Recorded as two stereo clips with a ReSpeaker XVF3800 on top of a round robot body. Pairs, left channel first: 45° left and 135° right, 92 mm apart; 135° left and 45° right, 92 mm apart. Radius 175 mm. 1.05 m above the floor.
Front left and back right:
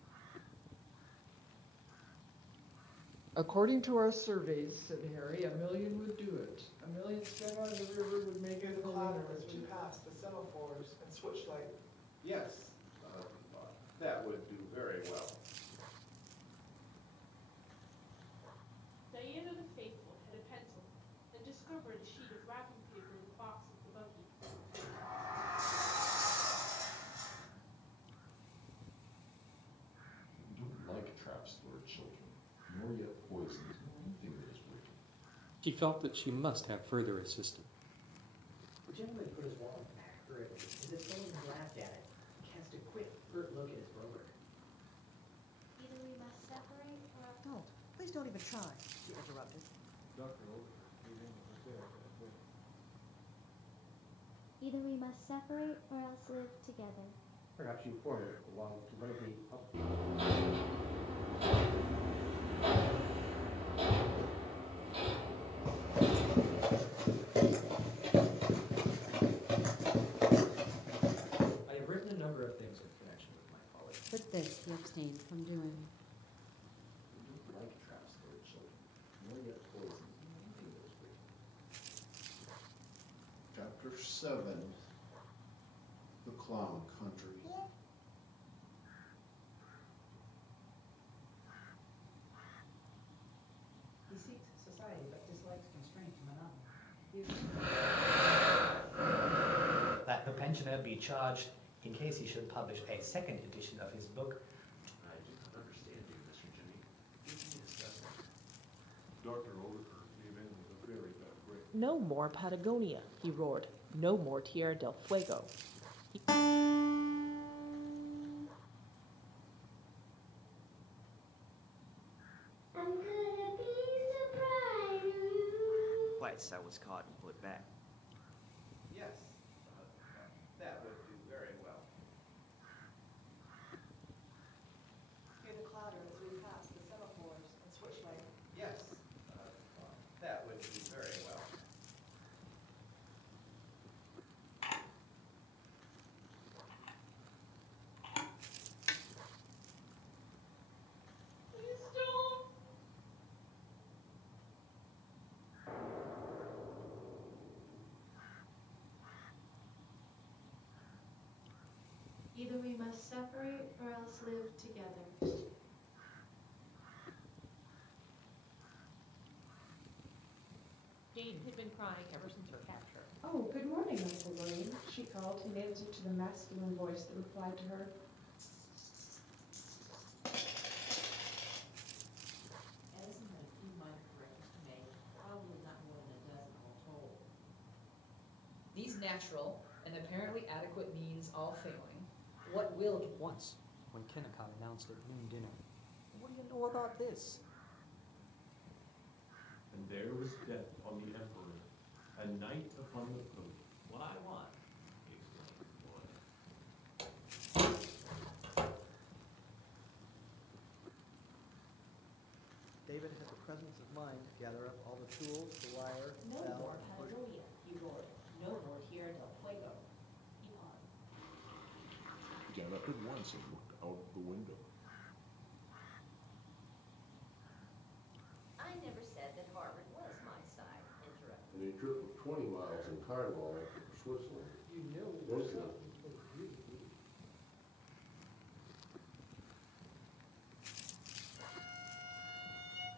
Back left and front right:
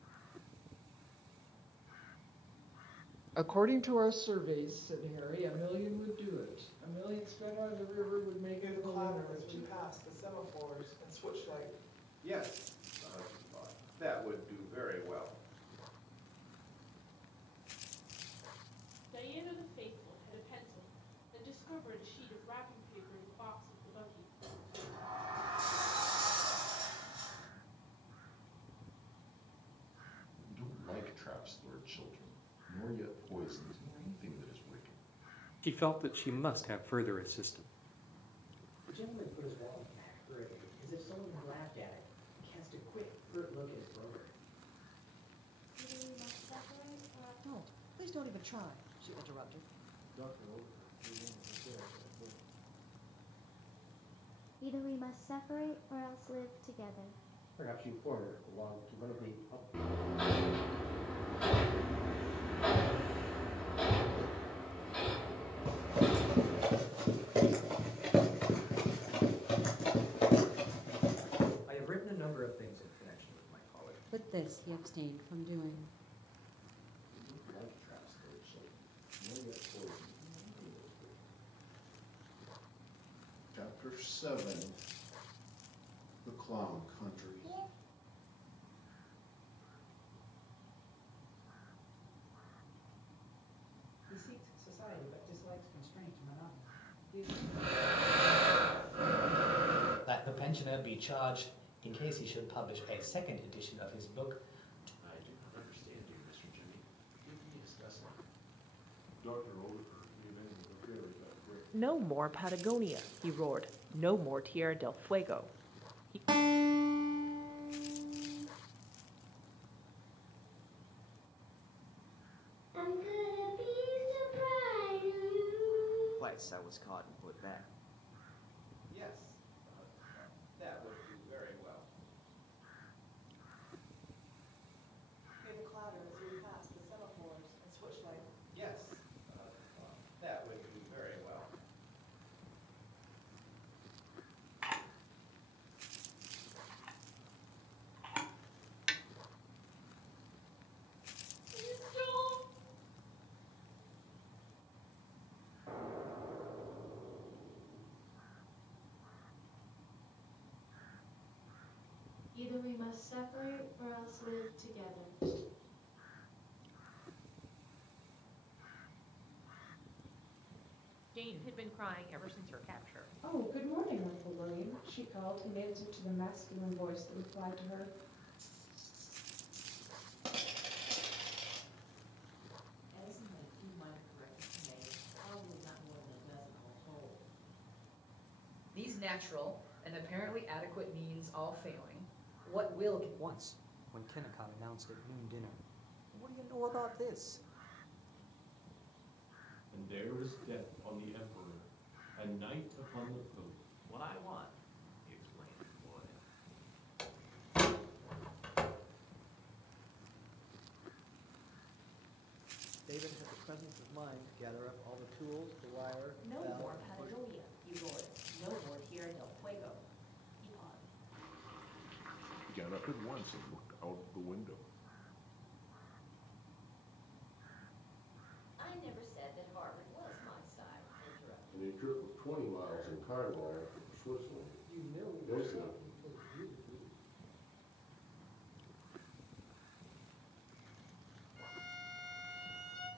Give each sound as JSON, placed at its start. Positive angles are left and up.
{"t": 3.4, "sound": "a woman speaking", "azimuth_deg": -135, "distance_m": 0.5}
{"t": 8.6, "sound": "a woman speaking", "azimuth_deg": 120, "distance_m": 4.0}
{"t": 12.2, "sound": "a man speaking", "azimuth_deg": 20, "distance_m": 1.7}
{"t": 19.1, "sound": "a woman speaking", "azimuth_deg": 110, "distance_m": 3.0}
{"t": 24.4, "sound": "a sliding door", "azimuth_deg": -70, "distance_m": 2.0}
{"t": 30.4, "sound": "a man speaking", "azimuth_deg": 40, "distance_m": 2.0}
{"t": 35.6, "sound": "a man speaking", "azimuth_deg": -155, "distance_m": 0.7}
{"t": 38.9, "sound": "a man speaking", "azimuth_deg": 115, "distance_m": 4.0}
{"t": 45.8, "sound": "a woman speaking", "azimuth_deg": 110, "distance_m": 4.0}
{"t": 47.4, "sound": "a man speaking", "azimuth_deg": -10, "distance_m": 0.6}
{"t": 50.1, "sound": "a man speaking", "azimuth_deg": -25, "distance_m": 2.5}
{"t": 54.6, "sound": "a woman speaking", "azimuth_deg": 75, "distance_m": 0.5}
{"t": 57.6, "sound": "a man speaking", "azimuth_deg": 115, "distance_m": 1.2}
{"t": 59.7, "sound": "hammering", "azimuth_deg": -145, "distance_m": 0.7}
{"t": 65.7, "sound": "running footsteps", "azimuth_deg": -65, "distance_m": 3.0}
{"t": 71.7, "sound": "a man speaking", "azimuth_deg": 70, "distance_m": 1.3}
{"t": 74.1, "sound": "a woman speaking", "azimuth_deg": 0, "distance_m": 0.8}
{"t": 77.1, "sound": "a man speaking", "azimuth_deg": 120, "distance_m": 4.0}
{"t": 83.5, "sound": "a man speaking", "azimuth_deg": 95, "distance_m": 2.5}
{"t": 87.4, "sound": "a child speaking", "azimuth_deg": -5, "distance_m": 0.5}
{"t": 94.1, "sound": "a man speaking", "azimuth_deg": 120, "distance_m": 3.0}
{"t": 97.2, "sound": "breathing", "azimuth_deg": -65, "distance_m": 1.5}
{"t": 100.1, "sound": "a man speaking", "azimuth_deg": 160, "distance_m": 1.7}
{"t": 105.0, "sound": "a man speaking", "azimuth_deg": -65, "distance_m": 3.5}
{"t": 109.2, "sound": "a man speaking", "azimuth_deg": 130, "distance_m": 1.8}
{"t": 111.7, "sound": "a woman speaking", "azimuth_deg": -115, "distance_m": 0.5}
{"t": 116.3, "sound": "a guitar", "azimuth_deg": -5, "distance_m": 1.1}
{"t": 122.7, "sound": "singing", "azimuth_deg": -70, "distance_m": 0.7}
{"t": 126.2, "sound": "a man speaking", "azimuth_deg": 145, "distance_m": 0.8}
{"t": 128.9, "sound": "a man speaking", "azimuth_deg": -50, "distance_m": 2.5}
{"t": 135.4, "sound": "a woman speaking", "azimuth_deg": -45, "distance_m": 3.0}
{"t": 138.5, "sound": "a man speaking", "azimuth_deg": -55, "distance_m": 4.0}
{"t": 144.6, "sound": "a camera shutter", "azimuth_deg": 30, "distance_m": 0.8}
{"t": 148.9, "sound": "tapping", "azimuth_deg": 30, "distance_m": 0.7}
{"t": 151.5, "sound": "crying", "azimuth_deg": 95, "distance_m": 1.5}
{"t": 155.7, "sound": "an explosion", "azimuth_deg": -45, "distance_m": 3.5}
{"t": 162.3, "sound": "a woman speaking", "azimuth_deg": 135, "distance_m": 5.0}
{"t": 165.2, "sound": "writing", "azimuth_deg": 95, "distance_m": 2.5}
{"t": 171.2, "sound": "a woman speaking", "azimuth_deg": 40, "distance_m": 1.0}
{"t": 173.2, "sound": "a woman speaking", "azimuth_deg": 125, "distance_m": 1.7}
{"t": 178.4, "sound": "a dropped coin", "azimuth_deg": -15, "distance_m": 0.6}
{"t": 182.9, "sound": "a woman speaking", "azimuth_deg": 125, "distance_m": 3.0}
{"t": 188.7, "sound": "a man speaking", "azimuth_deg": 30, "distance_m": 1.9}
{"t": 193.2, "sound": "a man speaking", "azimuth_deg": 5, "distance_m": 0.8}
{"t": 199.7, "sound": "a man speaking", "azimuth_deg": -15, "distance_m": 1.9}
{"t": 203.9, "sound": "a man speaking", "azimuth_deg": 65, "distance_m": 1.5}
{"t": 207.0, "sound": "a door slam", "azimuth_deg": -145, "distance_m": 0.9}
{"t": 212.9, "sound": "a man speaking", "azimuth_deg": 0, "distance_m": 0.7}
{"t": 216.2, "sound": "a woman speaking", "azimuth_deg": 60, "distance_m": 2.0}
{"t": 221.1, "sound": "boiling", "azimuth_deg": 25, "distance_m": 1.2}
{"t": 222.5, "sound": "a man speaking", "azimuth_deg": -155, "distance_m": 0.5}
{"t": 228.6, "sound": "a woman speaking", "azimuth_deg": 140, "distance_m": 2.5}
{"t": 231.5, "sound": "a man speaking", "azimuth_deg": 140, "distance_m": 4.0}
{"t": 234.7, "sound": "a man speaking", "azimuth_deg": -65, "distance_m": 2.0}
{"t": 241.4, "sound": "a violin", "azimuth_deg": 55, "distance_m": 1.3}